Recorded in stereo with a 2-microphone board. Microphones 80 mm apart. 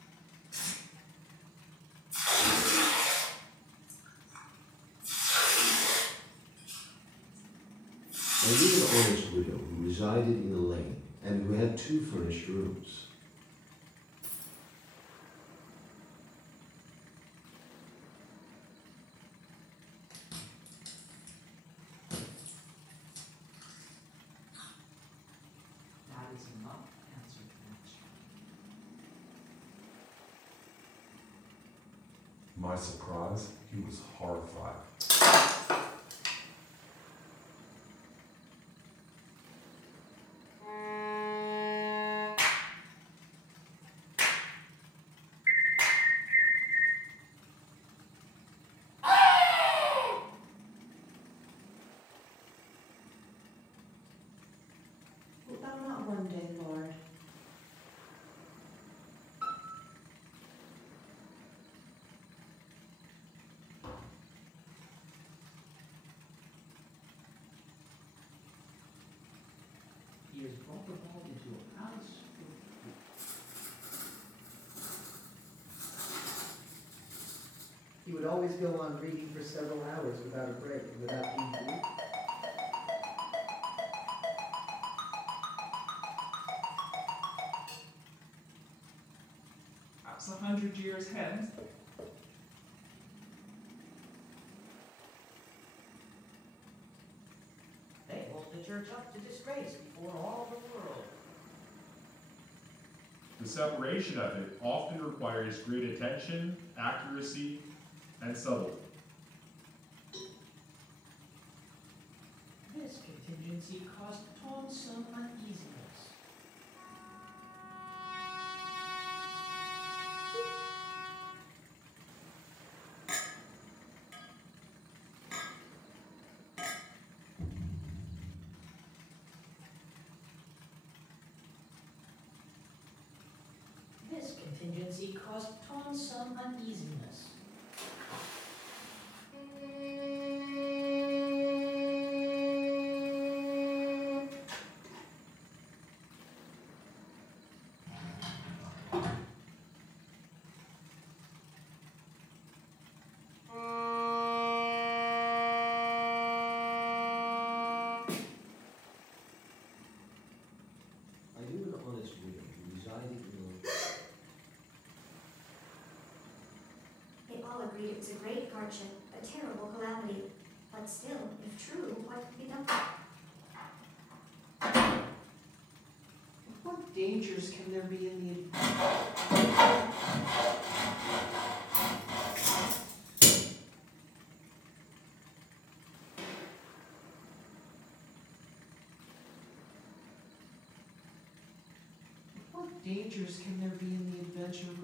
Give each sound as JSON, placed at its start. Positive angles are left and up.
{"t": 0.5, "sound": "tape being pulled", "side_deg": 45, "distance_m": 1.4}
{"t": 2.1, "sound": "tearing paper", "side_deg": -5, "distance_m": 0.9}
{"t": 8.4, "sound": "a man speaking", "side_deg": -25, "distance_m": 1.1}
{"t": 14.2, "sound": "a dropped coin", "side_deg": -45, "distance_m": 0.6}
{"t": 20.1, "sound": "chewing", "side_deg": 60, "distance_m": 1.2}
{"t": 26.1, "sound": "a woman speaking", "side_deg": 0, "distance_m": 1.4}
{"t": 32.5, "sound": "a man speaking", "side_deg": -35, "distance_m": 1.4}
{"t": 35.0, "sound": "breaking glass", "side_deg": 70, "distance_m": 0.6}
{"t": 40.6, "sound": "a violin", "side_deg": 45, "distance_m": 0.8}
{"t": 42.4, "sound": "a crack", "side_deg": -20, "distance_m": 0.8}
{"t": 45.5, "sound": "an alarm", "side_deg": -35, "distance_m": 0.9}
{"t": 49.0, "sound": "a scream", "side_deg": -25, "distance_m": 1.3}
{"t": 55.5, "sound": "a woman speaking", "side_deg": -30, "distance_m": 1.1}
{"t": 59.4, "sound": "a piano", "side_deg": -15, "distance_m": 0.6}
{"t": 63.8, "sound": "tapping", "side_deg": 60, "distance_m": 0.6}
{"t": 70.3, "sound": "a man speaking", "side_deg": 15, "distance_m": 1.5}
{"t": 73.1, "sound": "writing", "side_deg": 40, "distance_m": 0.7}
{"t": 78.0, "sound": "a man speaking", "side_deg": 20, "distance_m": 1.6}
{"t": 81.1, "sound": "a ringtone", "side_deg": 50, "distance_m": 0.5}
{"t": 87.7, "sound": "a bell", "side_deg": 15, "distance_m": 1.1}
{"t": 90.0, "sound": "a woman speaking", "side_deg": 15, "distance_m": 1.9}
{"t": 91.6, "sound": "tapping", "side_deg": -15, "distance_m": 0.6}
{"t": 98.1, "sound": "a man speaking", "side_deg": -10, "distance_m": 1.0}
{"t": 103.4, "sound": "a man speaking", "side_deg": 20, "distance_m": 1.6}
{"t": 110.1, "sound": "a cowbell", "side_deg": 20, "distance_m": 1.2}
{"t": 112.7, "sound": "a man speaking", "side_deg": 20, "distance_m": 1.1}
{"t": 116.8, "sound": "a trumpet", "side_deg": -15, "distance_m": 0.6}
{"t": 120.3, "sound": "a cowbell", "side_deg": 45, "distance_m": 1.4}
{"t": 123.1, "sound": "a clink", "side_deg": 0, "distance_m": 0.7}
{"t": 127.4, "sound": "a thud", "side_deg": 65, "distance_m": 0.7}
{"t": 134.0, "sound": "a man speaking", "side_deg": 30, "distance_m": 1.7}
{"t": 137.7, "sound": "a splash", "side_deg": -5, "distance_m": 1.6}
{"t": 139.3, "sound": "a violin", "side_deg": 35, "distance_m": 1.7}
{"t": 144.3, "sound": "tape being pulled", "side_deg": -30, "distance_m": 1.5}
{"t": 147.9, "sound": "a drawer", "side_deg": -60, "distance_m": 1.0}
{"t": 153.5, "sound": "a violin", "side_deg": 25, "distance_m": 1.2}
{"t": 158.1, "sound": "a snare drum", "side_deg": 30, "distance_m": 0.7}
{"t": 161.3, "sound": "a man speaking", "side_deg": 30, "distance_m": 1.1}
{"t": 163.6, "sound": "a gasp", "side_deg": 0, "distance_m": 0.8}
{"t": 167.3, "sound": "a woman speaking", "side_deg": -10, "distance_m": 1.7}
{"t": 172.7, "sound": "a door slam", "side_deg": -40, "distance_m": 1.1}
{"t": 176.4, "sound": "a woman speaking", "side_deg": -30, "distance_m": 1.3}
{"t": 178.5, "sound": "sawing", "side_deg": 35, "distance_m": 1.9}
{"t": 181.7, "sound": "scissors", "side_deg": 25, "distance_m": 1.7}
{"t": 186.2, "sound": "a gunshot", "side_deg": 20, "distance_m": 0.6}
{"t": 192.3, "sound": "a woman speaking", "side_deg": 0, "distance_m": 1.0}